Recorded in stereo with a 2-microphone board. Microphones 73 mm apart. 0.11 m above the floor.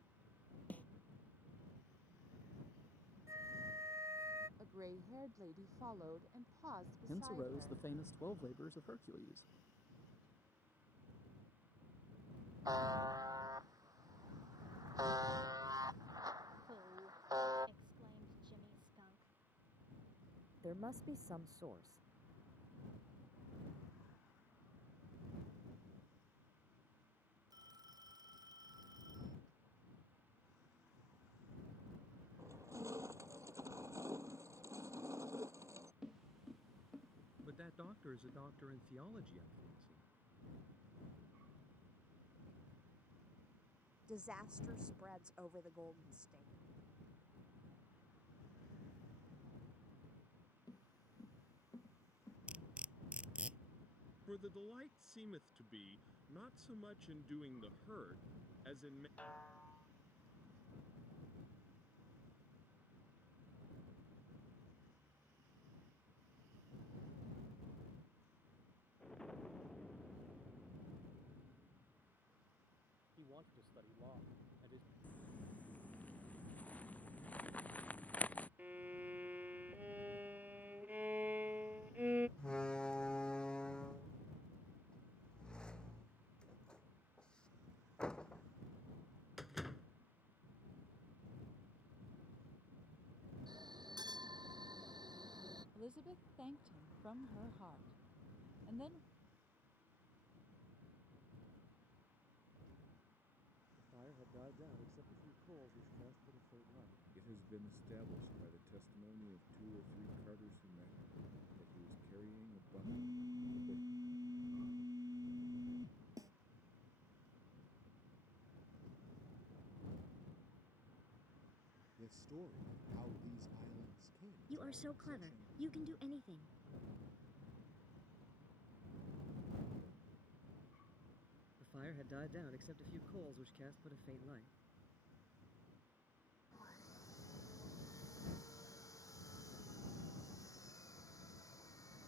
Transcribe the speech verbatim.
A gray-haired lady followed and paused beside her. Hence arose the famous Twelve Labors of Hercules. "Pooh," exclaimed Jimmy Skunk. There must be some source. But that doctor is a doctor in theology, I fancy. Disaster spreads over the Golden State. For the delight seemeth to be not so much in doing the hurt as in... He wanted to study law, and his... Elizabeth thanked him from her heart, and then... Fire had died down, except a few coals which cast but a faint light. It has been established by the testimony of two or three carters who met that he was carrying a bundle. The story of how these islands came. You are so clever. You can do anything. The fire had died down, except a few coals which cast but a faint light.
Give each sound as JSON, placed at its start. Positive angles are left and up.
{"t": 0.7, "sound": "a snare drum", "side_deg": 20}
{"t": 3.3, "sound": "a flute", "side_deg": -45}
{"t": 4.6, "sound": "a woman speaking", "side_deg": -50}
{"t": 7.1, "sound": "a man speaking", "side_deg": 35}
{"t": 12.7, "sound": "a buzzer", "side_deg": -55}
{"t": 16.7, "sound": "a woman speaking", "side_deg": -85}
{"t": 20.6, "sound": "a woman speaking", "side_deg": -55}
{"t": 27.5, "sound": "a phone ringing", "side_deg": -60}
{"t": 32.4, "sound": "crushing", "side_deg": -45}
{"t": 36.0, "sound": "footsteps", "side_deg": -5}
{"t": 37.4, "sound": "a man speaking", "side_deg": -15}
{"t": 44.1, "sound": "a woman speaking", "side_deg": -15}
{"t": 50.7, "sound": "footsteps", "side_deg": 60}
{"t": 52.5, "sound": "cutlery clinking", "side_deg": -15}
{"t": 54.3, "sound": "a man speaking", "side_deg": -5}
{"t": 59.2, "sound": "a snare drum", "side_deg": 20}
{"t": 69.0, "sound": "an explosion", "side_deg": 10}
{"t": 73.2, "sound": "a man speaking", "side_deg": -70}
{"t": 75.0, "sound": "crumpling", "side_deg": 20}
{"t": 78.6, "sound": "a violin", "side_deg": -20}
{"t": 82.4, "sound": "a door slam", "side_deg": 10}
{"t": 89.4, "sound": "a door slam", "side_deg": -5}
{"t": 93.5, "sound": "a bell", "side_deg": -70}
{"t": 95.8, "sound": "a woman speaking", "side_deg": -15}
{"t": 103.8, "sound": "a man speaking", "side_deg": -40}
{"t": 107.2, "sound": "a man speaking", "side_deg": -35}
{"t": 112.8, "sound": "a phone buzzing", "side_deg": -55}
{"t": 116.2, "sound": "a snare drum", "side_deg": -50}
{"t": 122.0, "sound": "a man speaking", "side_deg": -50}
{"t": 124.5, "sound": "a woman speaking", "side_deg": -10}
{"t": 131.6, "sound": "a man speaking", "side_deg": -20}
{"t": 136.5, "sound": "sawing", "side_deg": 50}